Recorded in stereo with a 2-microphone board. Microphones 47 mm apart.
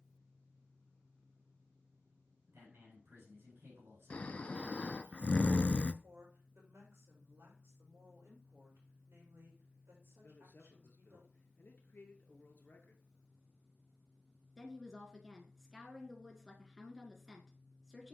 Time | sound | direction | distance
2.5 | a man speaking | 65° right (ahead or behind) | 7.5 m
4.1 | snoring | 30° left (ahead or behind) | 0.5 m
6.0 | a woman speaking | 65° right (ahead or behind) | 7 m
10.2 | a man speaking | 45° left (ahead or behind) | 2.5 m
14.6 | a woman speaking | centre (ahead or behind) | 2 m